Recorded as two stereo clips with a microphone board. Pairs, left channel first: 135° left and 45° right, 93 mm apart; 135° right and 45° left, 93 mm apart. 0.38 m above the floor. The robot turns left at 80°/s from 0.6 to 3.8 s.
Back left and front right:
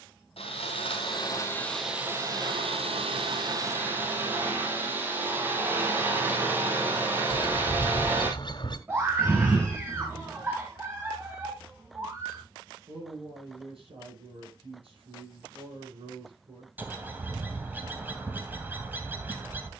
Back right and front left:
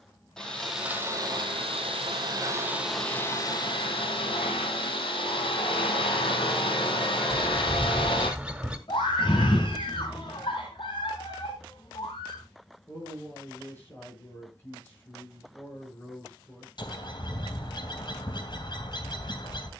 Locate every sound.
0.4 s sawing: 140° left, 3 m; by 8.3 s 115° right, 3 m
7.3 s a bird: 125° left, 1.6 m
8.9 s a scream: 115° right, 3 m
12.9 s a man speaking: 65° right, 8.5 m
16.8 s a bird: 115° right, 2.5 m